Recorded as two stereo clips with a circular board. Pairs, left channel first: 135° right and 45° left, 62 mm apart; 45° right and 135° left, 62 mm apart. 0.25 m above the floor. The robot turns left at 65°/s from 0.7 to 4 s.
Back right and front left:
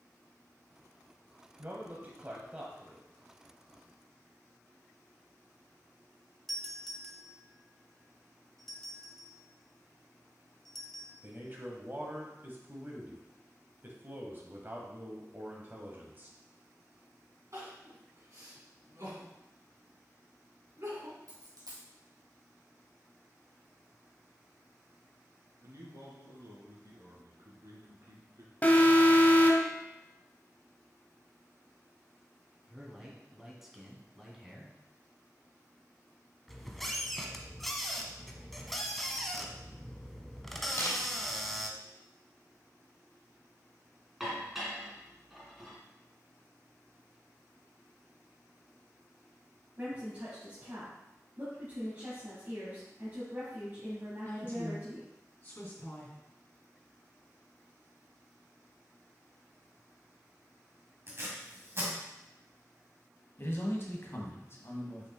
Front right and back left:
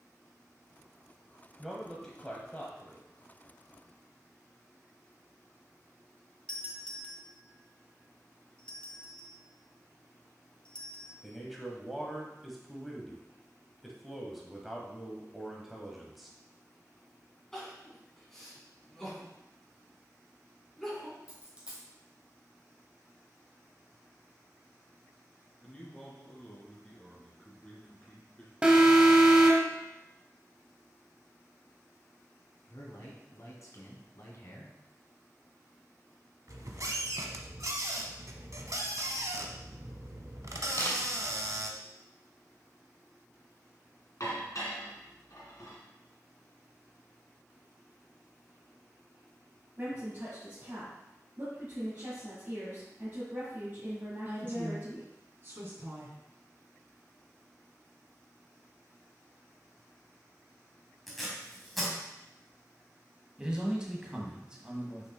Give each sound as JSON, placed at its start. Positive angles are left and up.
{"t": 1.6, "sound": "a man speaking", "azimuth_deg": 55, "distance_m": 1.1}
{"t": 6.5, "sound": "a doorbell", "azimuth_deg": -65, "distance_m": 1.3}
{"t": 11.2, "sound": "a man speaking", "azimuth_deg": 45, "distance_m": 1.1}
{"t": 17.5, "sound": "crying", "azimuth_deg": 35, "distance_m": 2.5}
{"t": 21.3, "sound": "a dropped coin", "azimuth_deg": 60, "distance_m": 2.5}
{"t": 25.6, "sound": "a man speaking", "azimuth_deg": 25, "distance_m": 2.5}
{"t": 28.6, "sound": "an alarm", "azimuth_deg": -170, "distance_m": 0.9}
{"t": 32.7, "sound": "a man speaking", "azimuth_deg": -40, "distance_m": 1.7}
{"t": 36.5, "sound": "a squeak", "azimuth_deg": 140, "distance_m": 0.8}
{"t": 40.7, "sound": "crushing", "azimuth_deg": -85, "distance_m": 3.0}
{"t": 44.2, "sound": "dishes clattering", "azimuth_deg": -40, "distance_m": 1.8}
{"t": 49.8, "sound": "a woman speaking", "azimuth_deg": 90, "distance_m": 2.0}
{"t": 54.2, "sound": "a woman speaking", "azimuth_deg": 175, "distance_m": 2.5}
{"t": 61.1, "sound": "tape being pulled", "azimuth_deg": 40, "distance_m": 2.0}
{"t": 63.4, "sound": "a man speaking", "azimuth_deg": -155, "distance_m": 1.5}